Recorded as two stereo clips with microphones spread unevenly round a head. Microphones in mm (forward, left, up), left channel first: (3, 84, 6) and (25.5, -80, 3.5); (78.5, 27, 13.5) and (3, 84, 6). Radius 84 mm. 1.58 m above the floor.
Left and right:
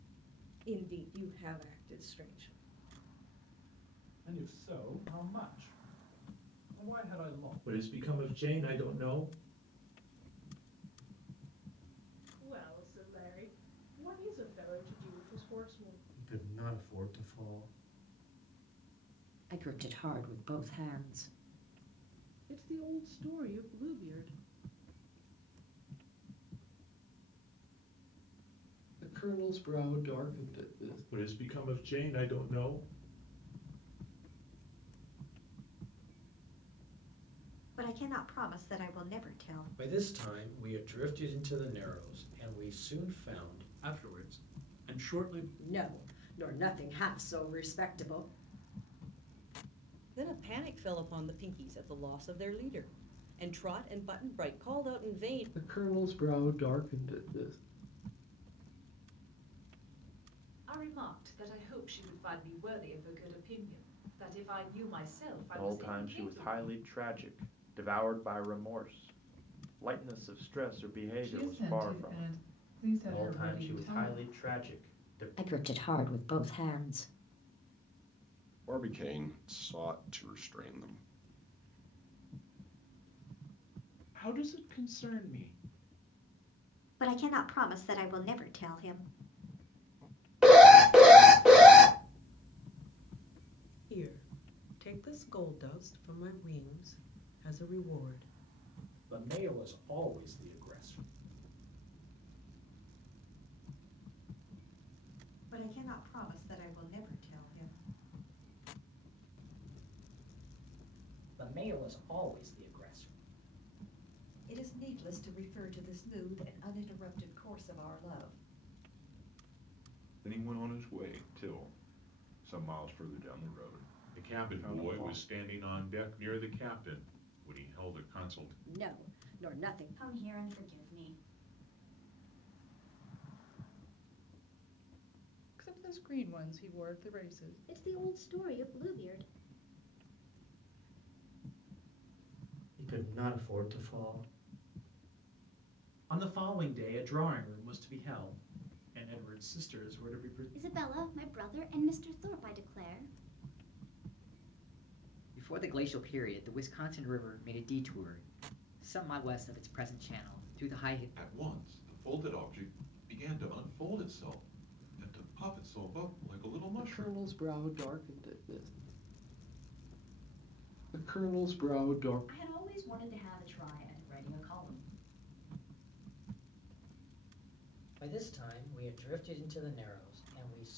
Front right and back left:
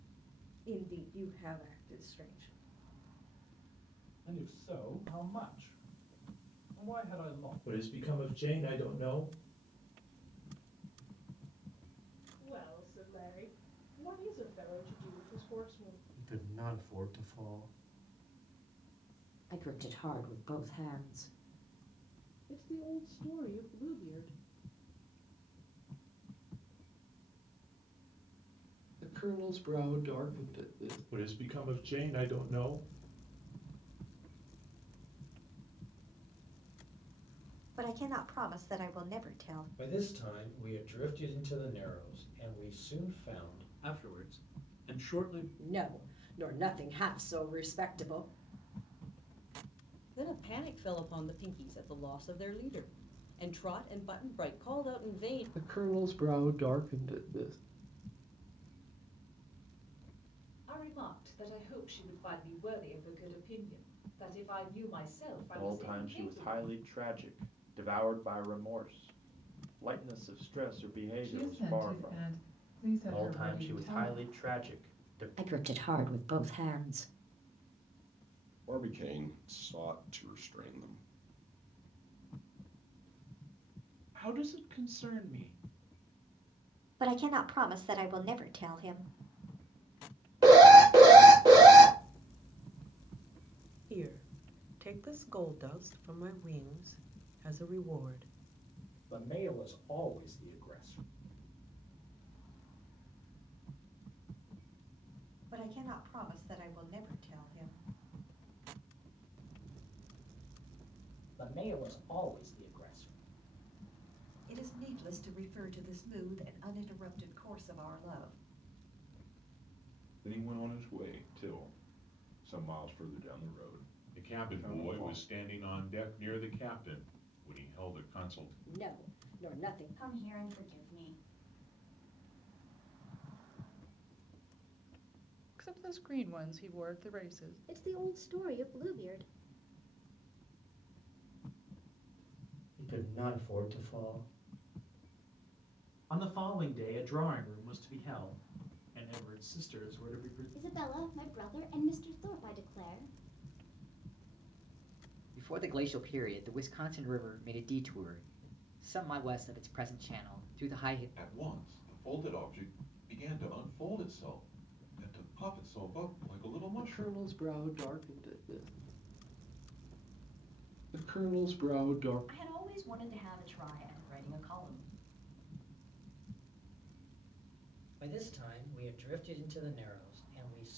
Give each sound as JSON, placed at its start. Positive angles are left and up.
{"t": 0.7, "sound": "a woman speaking", "azimuth_deg": -140, "distance_m": 0.7}
{"t": 4.2, "sound": "a man speaking", "azimuth_deg": -90, "distance_m": 3.0}
{"t": 7.7, "sound": "a man speaking", "azimuth_deg": -85, "distance_m": 1.2}
{"t": 12.4, "sound": "a woman speaking", "azimuth_deg": -70, "distance_m": 2.5}
{"t": 16.2, "sound": "a man speaking", "azimuth_deg": 95, "distance_m": 1.6}
{"t": 19.5, "sound": "a woman speaking", "azimuth_deg": -90, "distance_m": 0.7}
{"t": 22.5, "sound": "a woman speaking", "azimuth_deg": -85, "distance_m": 0.5}
{"t": 29.0, "sound": "a woman speaking", "azimuth_deg": 135, "distance_m": 1.7}
{"t": 31.1, "sound": "a man speaking", "azimuth_deg": 115, "distance_m": 0.8}
{"t": 37.8, "sound": "a woman speaking", "azimuth_deg": 85, "distance_m": 0.9}
{"t": 39.8, "sound": "a man speaking", "azimuth_deg": -75, "distance_m": 1.1}
{"t": 43.8, "sound": "a man speaking", "azimuth_deg": -60, "distance_m": 1.5}
{"t": 45.6, "sound": "a woman speaking", "azimuth_deg": 120, "distance_m": 1.1}
{"t": 50.2, "sound": "a woman speaking", "azimuth_deg": -40, "distance_m": 0.6}
{"t": 55.5, "sound": "a woman speaking", "azimuth_deg": 80, "distance_m": 0.8}
{"t": 60.7, "sound": "a woman speaking", "azimuth_deg": -85, "distance_m": 1.9}
{"t": 65.5, "sound": "a man speaking", "azimuth_deg": -165, "distance_m": 0.7}
{"t": 71.2, "sound": "a woman speaking", "azimuth_deg": -95, "distance_m": 3.0}
{"t": 73.1, "sound": "a man speaking", "azimuth_deg": 130, "distance_m": 1.8}
{"t": 75.4, "sound": "a woman speaking", "azimuth_deg": 155, "distance_m": 0.6}
{"t": 78.7, "sound": "a man speaking", "azimuth_deg": -170, "distance_m": 0.6}
{"t": 84.2, "sound": "a man speaking", "azimuth_deg": 145, "distance_m": 0.9}
{"t": 87.0, "sound": "a woman speaking", "azimuth_deg": 110, "distance_m": 0.8}
{"t": 90.4, "sound": "an alarm", "azimuth_deg": -170, "distance_m": 1.0}
{"t": 93.9, "sound": "a woman speaking", "azimuth_deg": 75, "distance_m": 0.7}
{"t": 99.1, "sound": "a man speaking", "azimuth_deg": -90, "distance_m": 2.5}
{"t": 105.5, "sound": "a woman speaking", "azimuth_deg": 110, "distance_m": 1.8}
{"t": 111.4, "sound": "a man speaking", "azimuth_deg": -90, "distance_m": 3.0}
{"t": 114.5, "sound": "a woman speaking", "azimuth_deg": 145, "distance_m": 1.5}
{"t": 120.2, "sound": "a man speaking", "azimuth_deg": -160, "distance_m": 0.8}
{"t": 124.2, "sound": "a man speaking", "azimuth_deg": -75, "distance_m": 1.4}
{"t": 128.7, "sound": "a woman speaking", "azimuth_deg": -80, "distance_m": 0.6}
{"t": 130.0, "sound": "a woman speaking", "azimuth_deg": -85, "distance_m": 2.5}
{"t": 135.6, "sound": "a woman speaking", "azimuth_deg": 60, "distance_m": 0.6}
{"t": 137.7, "sound": "a woman speaking", "azimuth_deg": 85, "distance_m": 0.7}
{"t": 142.8, "sound": "a man speaking", "azimuth_deg": -85, "distance_m": 1.7}
{"t": 146.1, "sound": "a man speaking", "azimuth_deg": -115, "distance_m": 1.8}
{"t": 150.6, "sound": "a woman speaking", "azimuth_deg": -80, "distance_m": 0.8}
{"t": 155.4, "sound": "a man speaking", "azimuth_deg": 105, "distance_m": 0.7}
{"t": 161.2, "sound": "a man speaking", "azimuth_deg": -85, "distance_m": 2.0}
{"t": 166.8, "sound": "a woman speaking", "azimuth_deg": -135, "distance_m": 0.5}
{"t": 170.9, "sound": "a woman speaking", "azimuth_deg": 170, "distance_m": 0.9}
{"t": 172.3, "sound": "a woman speaking", "azimuth_deg": 135, "distance_m": 2.0}
{"t": 178.0, "sound": "a man speaking", "azimuth_deg": 165, "distance_m": 1.2}